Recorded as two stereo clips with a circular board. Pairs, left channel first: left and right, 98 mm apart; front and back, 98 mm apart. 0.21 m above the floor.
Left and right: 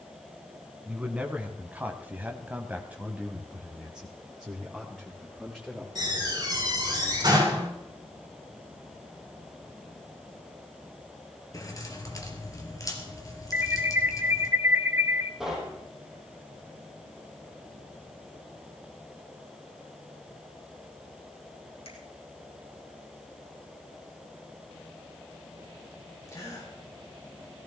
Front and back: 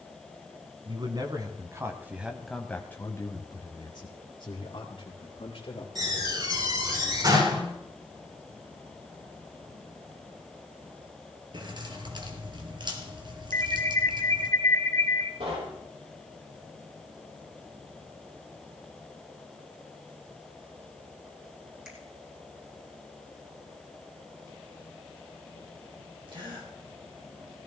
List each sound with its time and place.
0.8 s a man speaking: 165° right, 2.5 m; by 5.8 s 5° right, 4 m
6.0 s a door slam: 135° right, 9 m
11.5 s keys jangling: 145° left, 3 m
13.5 s an alarm: 35° right, 1.3 m
15.4 s knocking: 175° right, 6 m
21.9 s a finger snap: 100° left, 7 m
26.3 s a gasp: 150° left, 6 m